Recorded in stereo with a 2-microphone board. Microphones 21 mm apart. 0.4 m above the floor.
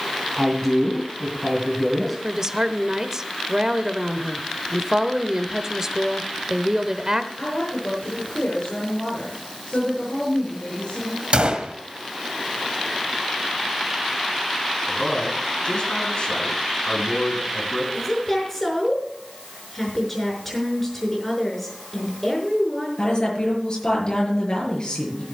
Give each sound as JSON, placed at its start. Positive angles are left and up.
{"t": 0.3, "sound": "a man speaking", "side_deg": 10, "distance_m": 3.0}
{"t": 2.2, "sound": "a woman speaking", "side_deg": -25, "distance_m": 1.1}
{"t": 7.4, "sound": "a woman speaking", "side_deg": 80, "distance_m": 6.5}
{"t": 11.3, "sound": "a gunshot", "side_deg": -65, "distance_m": 1.5}
{"t": 14.9, "sound": "a man speaking", "side_deg": 50, "distance_m": 3.5}
{"t": 17.9, "sound": "a woman speaking", "side_deg": 10, "distance_m": 4.5}
{"t": 23.0, "sound": "a woman speaking", "side_deg": 40, "distance_m": 6.5}